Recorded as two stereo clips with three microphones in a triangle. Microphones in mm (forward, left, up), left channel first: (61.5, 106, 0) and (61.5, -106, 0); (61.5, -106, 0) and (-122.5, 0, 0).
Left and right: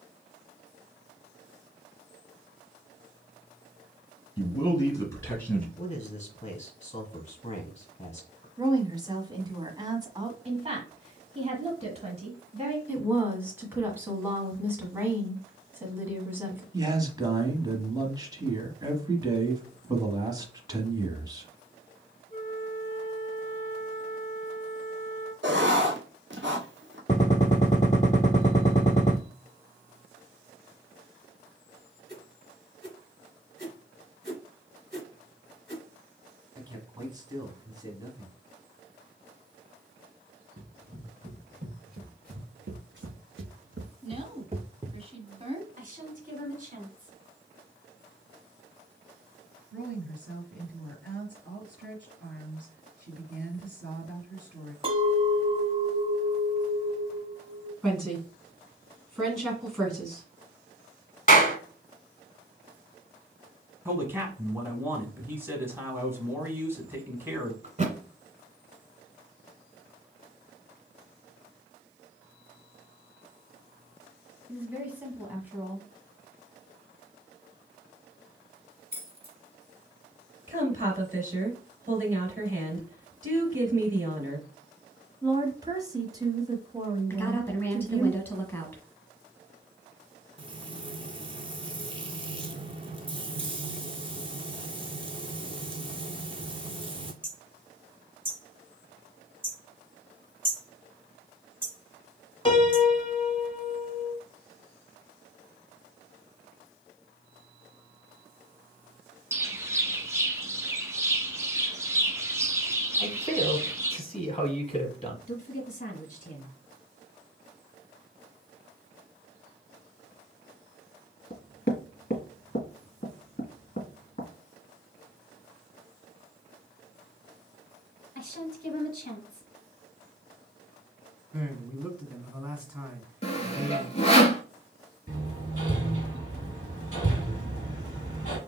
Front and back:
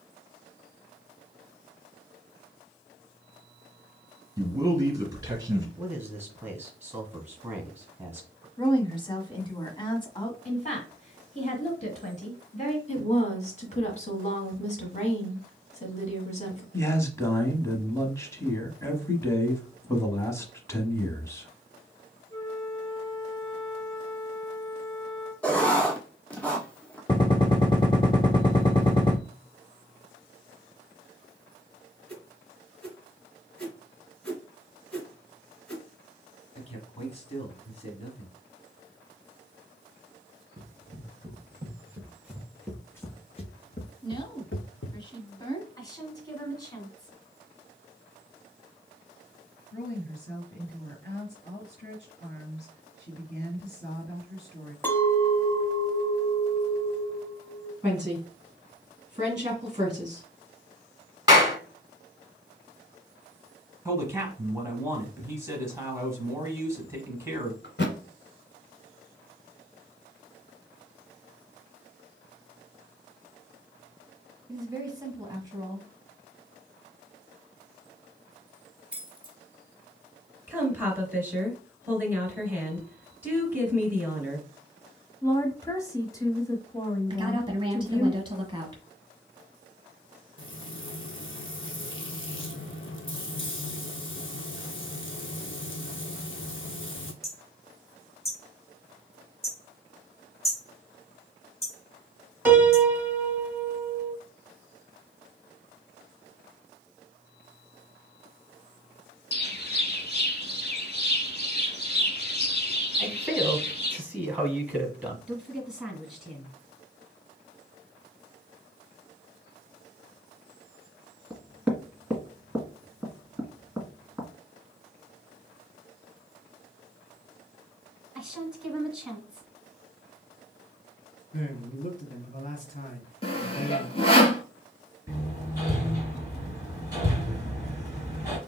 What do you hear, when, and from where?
4.4 s a man speaking: 100° left, 1.7 m; by 5.7 s 165° left, 1.6 m
5.8 s a man speaking: 80° left, 1.4 m
8.6 s a woman speaking: 55° right, 1.1 m
10.4 s a woman speaking: 55° right, 1.5 m
12.9 s a woman speaking: 15° right, 1.6 m
16.7 s a man speaking: 75° right, 1.0 m
22.3 s a flute: 30° left, 1.6 m
25.4 s writing: 115° right, 1.5 m
27.1 s a gunshot: 35° left, 1.7 m
32.1 s a whoosh: 115° right, 2.5 m
36.5 s a man speaking: 40° right, 1.3 m
40.6 s running footsteps: 140° right, 2.5 m; by 45.0 s 15° right, 1.0 m
44.0 s a woman speaking: 70° right, 1.3 m
45.8 s a woman speaking: 90° right, 1.8 m
49.7 s a woman speaking: 110° right, 3 m
54.8 s a clink: 100° right, 0.8 m
57.8 s a woman speaking: 160° right, 1.8 m
61.3 s a clap: 90° left, 1.2 m
63.9 s a man speaking: 155° right, 1.3 m
67.6 s a thud: 40° right, 1.1 m
74.5 s a woman speaking: 160° right, 1.5 m
78.9 s keys jangling: 125° right, 2.5 m
80.5 s a woman speaking: 130° right, 2.5 m
85.2 s a woman speaking: 65° right, 1.1 m
87.1 s a woman speaking: 155° left, 1.5 m
90.4 s frying: 25° right, 0.8 m
97.2 s hammering: 55° right, 1.1 m
102.5 s a piano: 80° left, 1.2 m
109.3 s a bird: 15° right, 0.7 m
113.0 s a man speaking: 75° left, 1.5 m
115.3 s a woman speaking: 65° left, 1.8 m
121.3 s knocking: 65° left, 1.9 m
128.2 s a woman speaking: 65° left, 1.7 m
131.3 s a man speaking: 5° right, 1.8 m
133.2 s sawing: 30° left, 0.7 m
135.1 s hammering: 140° right, 2.5 m